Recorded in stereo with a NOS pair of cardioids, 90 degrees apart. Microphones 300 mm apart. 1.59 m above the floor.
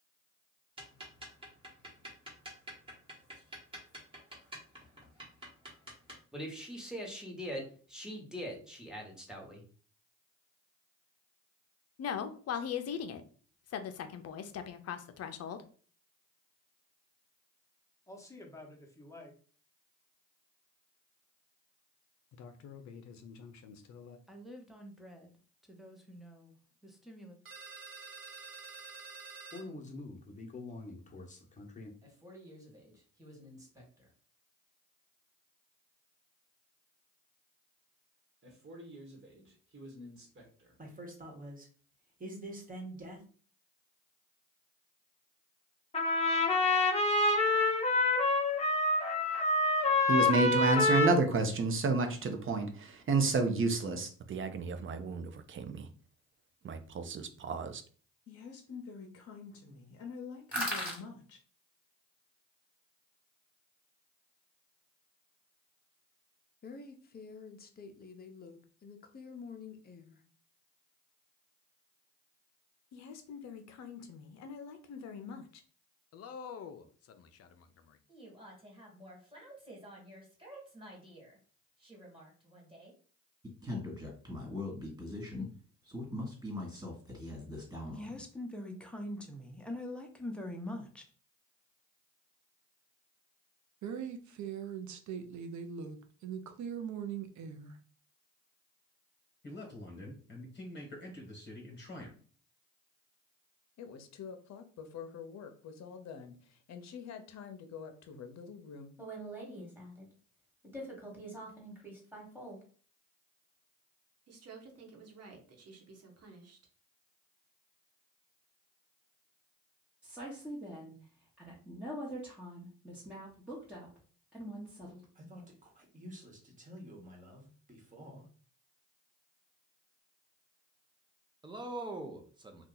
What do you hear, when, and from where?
0.8 s ticking: 15° right, 1.4 m
6.3 s a man speaking: 5° right, 1.2 m
12.0 s a woman speaking: 55° left, 0.6 m
18.1 s a man speaking: 10° left, 1.0 m
22.3 s a man speaking: 65° left, 0.6 m
24.3 s a woman speaking: straight ahead, 0.8 m
27.4 s a ringtone: 45° right, 1.4 m
29.5 s a man speaking: 25° left, 1.0 m
32.0 s a man speaking: 10° right, 1.7 m
38.4 s a man speaking: 40° right, 1.2 m
40.8 s a man speaking: 30° right, 1.3 m
45.9 s a trumpet: 20° left, 0.8 m
50.1 s a man speaking: 45° right, 0.8 m
54.2 s a man speaking: 40° right, 0.5 m
58.3 s a woman speaking: 50° left, 0.8 m
60.5 s crushing: 5° right, 1.5 m
66.6 s a woman speaking: 30° left, 0.7 m
72.9 s a woman speaking: 65° left, 0.6 m
76.1 s a man speaking: 50° left, 0.5 m
78.1 s a woman speaking: 15° right, 1.7 m
83.4 s a man speaking: 15° right, 1.9 m
87.9 s a woman speaking: 5° left, 0.8 m
93.8 s a woman speaking: 70° right, 0.7 m
99.4 s a man speaking: 35° left, 1.2 m
103.8 s a woman speaking: 60° left, 0.8 m
109.0 s a woman speaking: 5° right, 1.6 m
114.3 s a woman speaking: 55° right, 1.1 m
120.0 s a woman speaking: 5° right, 1.0 m
125.2 s a man speaking: 25° right, 1.3 m
131.4 s a man speaking: 15° right, 0.7 m